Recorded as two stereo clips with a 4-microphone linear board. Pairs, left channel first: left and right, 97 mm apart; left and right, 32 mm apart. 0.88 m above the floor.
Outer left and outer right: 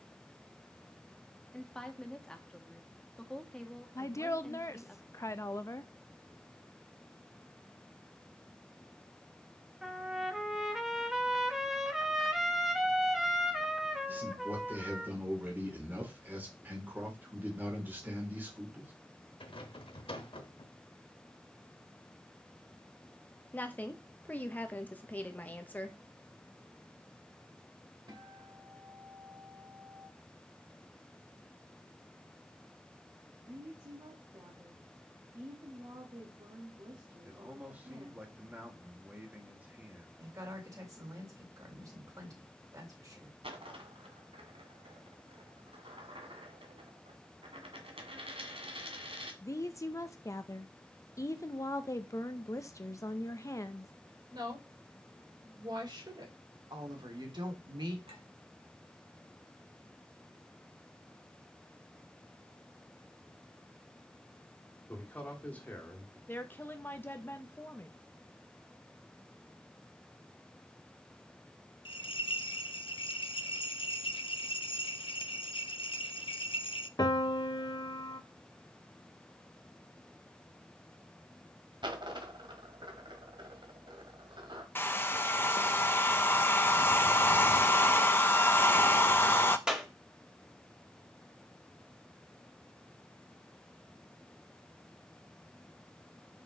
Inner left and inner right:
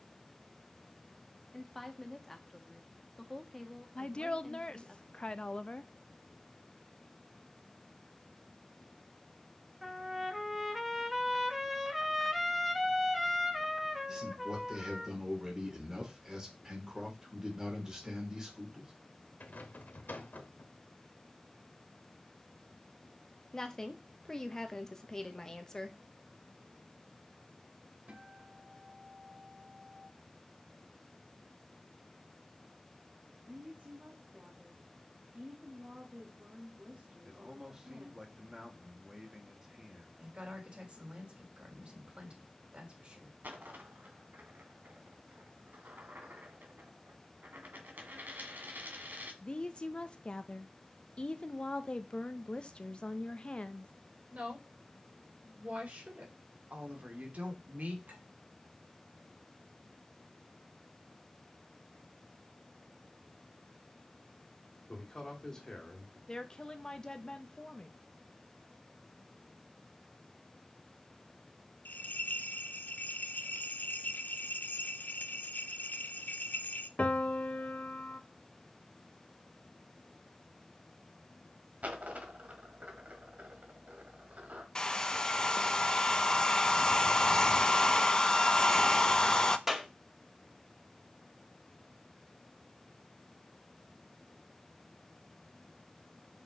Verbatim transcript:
And five minutes afterward, the whole table... My dear old nurse, cried Oliver. Isn't what they have done already enough? Asked Pencroft, who did not understand these scruples. Nothing, for you have anticipated my answer. It almost seemed like the mountain waving its hand. They've got architects and landscape gardeners in plenty, that's for sure. These you must gather, even while they burn blisters on your hands. No. Why should it? Oliver, you don't meet... So he cut off his hair and... They're killing my dead men for me.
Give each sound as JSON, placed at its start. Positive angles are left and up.
{"t": 1.5, "sound": "a woman speaking", "side_deg": 5, "distance_m": 1.4}
{"t": 4.0, "sound": "a woman speaking", "side_deg": 30, "distance_m": 0.5}
{"t": 9.8, "sound": "a trumpet", "side_deg": -5, "distance_m": 1.0}
{"t": 14.1, "sound": "a man speaking", "side_deg": -20, "distance_m": 3.0}
{"t": 19.4, "sound": "a rattle", "side_deg": 65, "distance_m": 1.1}
{"t": 23.5, "sound": "a woman speaking", "side_deg": 15, "distance_m": 1.0}
{"t": 28.1, "sound": "a guitar", "side_deg": -55, "distance_m": 2.5}
{"t": 33.4, "sound": "a woman speaking", "side_deg": -50, "distance_m": 1.6}
{"t": 37.2, "sound": "a man speaking", "side_deg": -15, "distance_m": 1.9}
{"t": 40.2, "sound": "a woman speaking", "side_deg": -40, "distance_m": 3.5}
{"t": 43.4, "sound": "a dropped coin", "side_deg": -75, "distance_m": 1.9}
{"t": 49.4, "sound": "a woman speaking", "side_deg": 30, "distance_m": 0.7}
{"t": 54.3, "sound": "a woman speaking", "side_deg": -50, "distance_m": 3.5}
{"t": 56.7, "sound": "a woman speaking", "side_deg": -55, "distance_m": 2.5}
{"t": 58.0, "sound": "a clink", "side_deg": -80, "distance_m": 2.5}
{"t": 64.9, "sound": "a man speaking", "side_deg": 20, "distance_m": 2.5}
{"t": 66.3, "sound": "a woman speaking", "side_deg": 20, "distance_m": 1.0}
{"t": 71.8, "sound": "a bell", "side_deg": 65, "distance_m": 0.6}
{"t": 77.0, "sound": "a piano", "side_deg": 45, "distance_m": 0.8}
{"t": 81.8, "sound": "a dropped coin", "side_deg": -55, "distance_m": 1.7}
{"t": 84.8, "sound": "a hair dryer", "side_deg": 20, "distance_m": 0.6}
{"t": 89.7, "sound": "a clap", "side_deg": -10, "distance_m": 1.7}